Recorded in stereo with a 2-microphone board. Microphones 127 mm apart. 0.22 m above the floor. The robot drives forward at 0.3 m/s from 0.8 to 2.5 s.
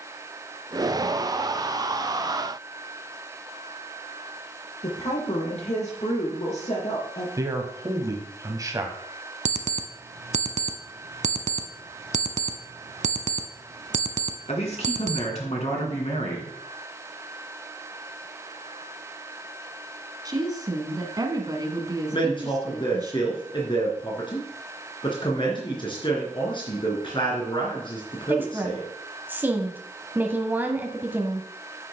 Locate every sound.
4.8 s a woman speaking: 60° left (ahead or behind), 4 m
7.4 s a man speaking: 25° right (ahead or behind), 1.4 m
9.4 s an alarm clock: 60° right (ahead or behind), 0.7 m
14.5 s a man speaking: 60° left (ahead or behind), 3 m
20.2 s a woman speaking: 30° right (ahead or behind), 1.7 m
22.1 s a man speaking: 40° left (ahead or behind), 2.5 m
28.3 s a woman speaking: 15° right (ahead or behind), 1.1 m